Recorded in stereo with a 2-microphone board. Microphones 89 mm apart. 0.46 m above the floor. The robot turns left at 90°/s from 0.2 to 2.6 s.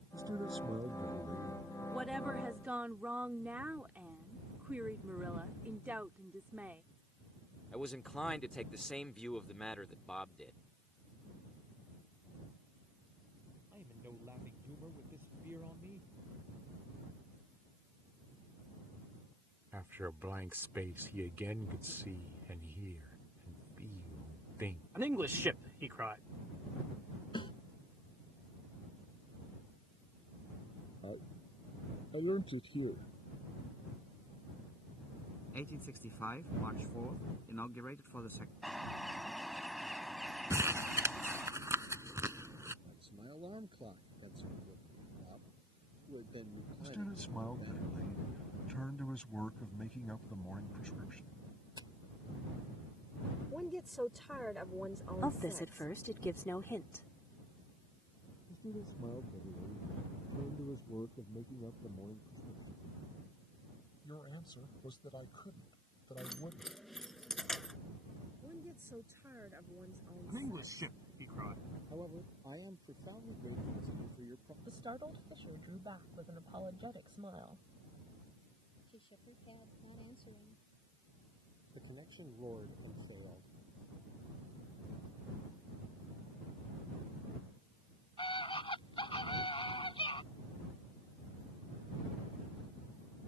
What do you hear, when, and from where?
0.1 s a man speaking: 40° right; by 1.7 s 170° right
1.9 s a woman speaking: 5° left (ahead or behind); by 6.8 s 20° right (ahead or behind)
7.7 s a man speaking: 5° left (ahead or behind)
13.7 s a man speaking: 25° right (ahead or behind)
19.7 s a man speaking: 25° right (ahead or behind)
24.9 s a man speaking: 25° right (ahead or behind)
27.4 s a snare drum: 70° left (ahead or behind)
31.0 s a man speaking: 75° left (ahead or behind)
35.5 s a man speaking: 25° left (ahead or behind)
38.6 s a bird: centre (ahead or behind)
40.5 s crumpling: 35° right (ahead or behind)
42.8 s a man speaking: 75° right (ahead or behind)
46.8 s a man speaking: 10° left (ahead or behind)
51.8 s a finger snap: 55° right (ahead or behind)
53.5 s a woman speaking: 5° left (ahead or behind)
55.2 s a woman speaking: 25° left (ahead or behind)
58.5 s a man speaking: 45° left (ahead or behind)
64.0 s a man speaking: 60° left (ahead or behind)
66.2 s keys jangling: 5° left (ahead or behind)
68.4 s a woman speaking: 30° right (ahead or behind)
70.3 s a man speaking: 40° right (ahead or behind)
71.9 s a man speaking: 45° right (ahead or behind)
74.7 s a woman speaking: 70° right (ahead or behind)
78.9 s a woman speaking: 75° left (ahead or behind)
81.8 s a man speaking: 55° right (ahead or behind)
88.2 s a scream: 70° left (ahead or behind)